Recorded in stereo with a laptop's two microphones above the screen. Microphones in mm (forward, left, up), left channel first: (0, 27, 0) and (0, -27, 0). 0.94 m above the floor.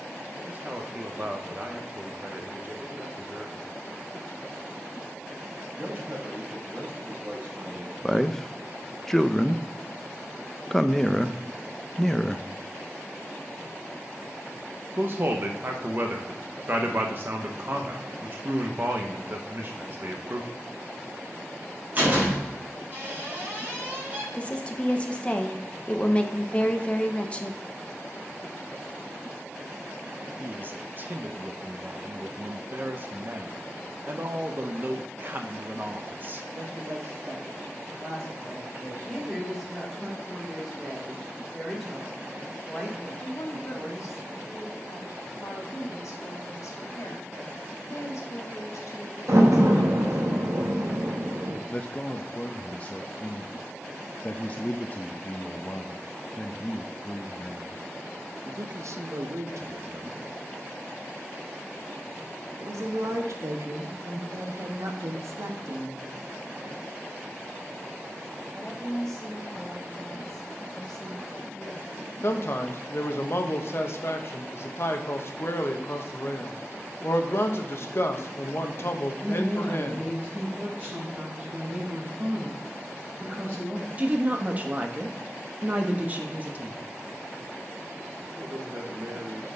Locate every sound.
0.4 s a man speaking: 30° right (ahead or behind), 1.0 m
5.8 s a man speaking: 30° right (ahead or behind), 3.5 m
8.0 s a man speaking: 5° left (ahead or behind), 0.5 m
15.0 s a man speaking: 40° right (ahead or behind), 0.8 m
21.9 s a door slam: 35° right (ahead or behind), 4 m
24.3 s a woman speaking: 25° left (ahead or behind), 0.7 m
30.4 s a man speaking: 35° right (ahead or behind), 0.6 m
36.5 s a man speaking: 55° right (ahead or behind), 1.5 m
39.0 s a woman speaking: 5° right (ahead or behind), 3 m
43.2 s a woman speaking: 75° left (ahead or behind), 1.9 m
49.3 s a door slam: 65° right (ahead or behind), 1.0 m
51.7 s a man speaking: 25° left (ahead or behind), 0.6 m
58.5 s a man speaking: 65° right (ahead or behind), 0.8 m
62.6 s a woman speaking: 70° right (ahead or behind), 1.3 m
68.5 s a woman speaking: 10° left (ahead or behind), 1.3 m
72.2 s a man speaking: 50° left (ahead or behind), 0.8 m
79.2 s a woman speaking: 35° right (ahead or behind), 3.5 m
84.0 s a woman speaking: 30° right (ahead or behind), 1.2 m
88.2 s a man speaking: 65° right (ahead or behind), 1.8 m